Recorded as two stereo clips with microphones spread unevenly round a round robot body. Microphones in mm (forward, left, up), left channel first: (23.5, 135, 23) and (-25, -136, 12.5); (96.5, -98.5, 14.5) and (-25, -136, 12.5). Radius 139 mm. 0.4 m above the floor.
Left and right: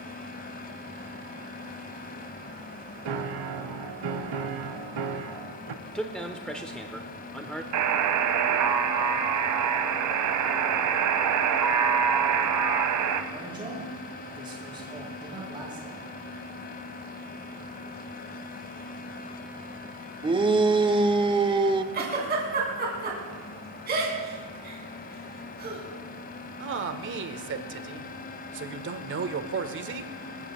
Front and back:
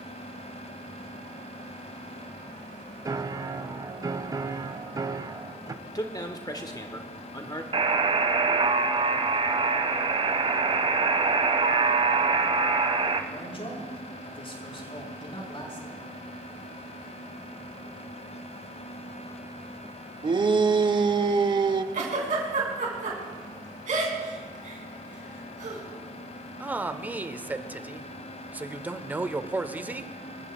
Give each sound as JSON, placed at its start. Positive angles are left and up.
{"t": 3.0, "sound": "a piano", "azimuth_deg": -100, "distance_m": 0.9}
{"t": 5.8, "sound": "a man speaking", "azimuth_deg": -10, "distance_m": 0.9}
{"t": 7.7, "sound": "a buzzer", "azimuth_deg": -120, "distance_m": 1.4}
{"t": 13.3, "sound": "a man speaking", "azimuth_deg": -25, "distance_m": 5.0}
{"t": 20.2, "sound": "a shout", "azimuth_deg": -160, "distance_m": 0.9}
{"t": 21.9, "sound": "a giggle", "azimuth_deg": -155, "distance_m": 4.0}
{"t": 26.6, "sound": "a man speaking", "azimuth_deg": -95, "distance_m": 1.1}